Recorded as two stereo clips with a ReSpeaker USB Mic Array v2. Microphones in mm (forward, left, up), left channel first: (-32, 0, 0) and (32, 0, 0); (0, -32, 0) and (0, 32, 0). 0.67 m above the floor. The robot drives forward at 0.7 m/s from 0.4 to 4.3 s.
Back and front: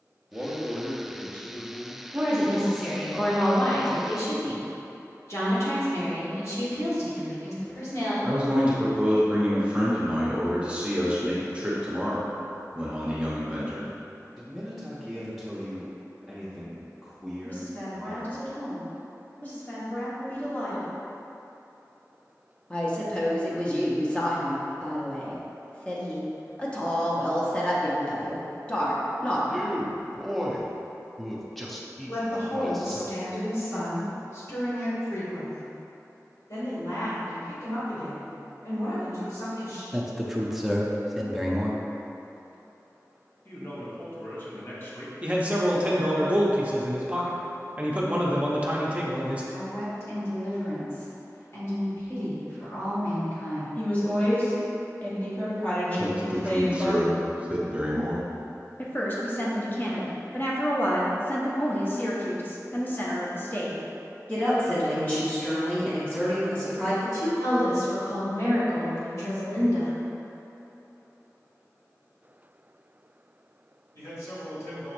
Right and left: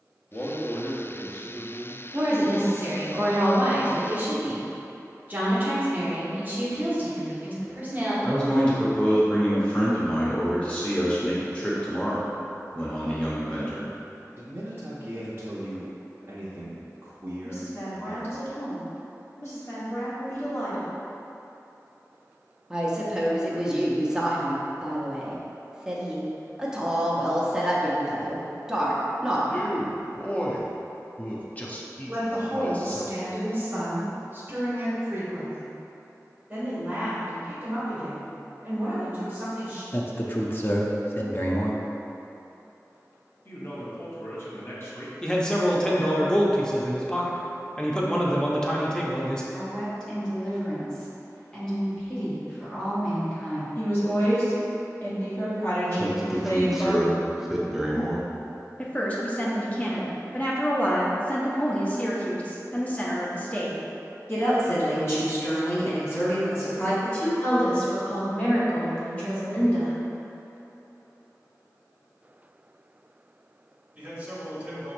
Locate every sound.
0.3 s a man speaking: 55° right, 0.7 m; by 2.0 s 160° right, 1.1 m
2.1 s a woman speaking: 55° left, 1.0 m; by 8.1 s 150° left, 1.4 m
8.2 s a man speaking: 45° right, 0.8 m
14.4 s a man speaking: 85° left, 0.6 m
17.4 s a woman speaking: 125° right, 1.3 m
22.7 s a woman speaking: 150° left, 0.7 m
29.5 s a man speaking: 95° right, 0.6 m
32.1 s a woman speaking: 140° left, 1.2 m
36.5 s a woman speaking: 165° left, 1.9 m
39.9 s a man speaking: 85° right, 0.5 m
43.5 s a man speaking: 130° right, 1.1 m
45.2 s a man speaking: 30° right, 0.6 m
49.5 s a woman speaking: 165° right, 1.5 m
53.8 s a woman speaking: 125° right, 1.3 m
56.0 s a man speaking: 20° left, 0.6 m
58.8 s a woman speaking: 140° right, 0.7 m
64.3 s a woman speaking: 125° right, 1.1 m
67.0 s a woman speaking: 150° right, 1.8 m
74.0 s a man speaking: 160° left, 1.8 m